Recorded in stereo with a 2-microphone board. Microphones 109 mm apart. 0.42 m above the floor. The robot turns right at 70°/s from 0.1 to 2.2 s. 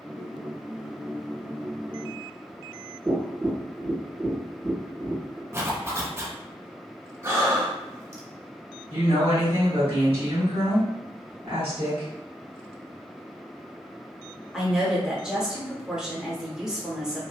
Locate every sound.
3.0 s tapping: 35° right (ahead or behind), 1.4 m
5.5 s a zipper: 25° right (ahead or behind), 0.6 m
7.2 s breathing: 30° right (ahead or behind), 0.6 m
8.9 s a woman speaking: 45° right (ahead or behind), 1.6 m
14.5 s a woman speaking: 5° right (ahead or behind), 0.8 m